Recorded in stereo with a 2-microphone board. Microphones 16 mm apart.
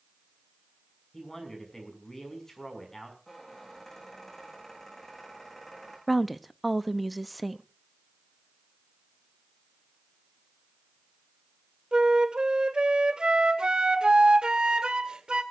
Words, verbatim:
He wondered if they would really throw it out. Round it all the muses sing.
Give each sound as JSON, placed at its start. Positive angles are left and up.
{"t": 1.1, "sound": "a man speaking", "side_deg": 30, "distance_m": 6.0}
{"t": 3.3, "sound": "a squeak", "side_deg": 20, "distance_m": 7.0}
{"t": 6.1, "sound": "a woman speaking", "side_deg": 0, "distance_m": 0.7}
{"t": 11.9, "sound": "a flute", "side_deg": -75, "distance_m": 1.6}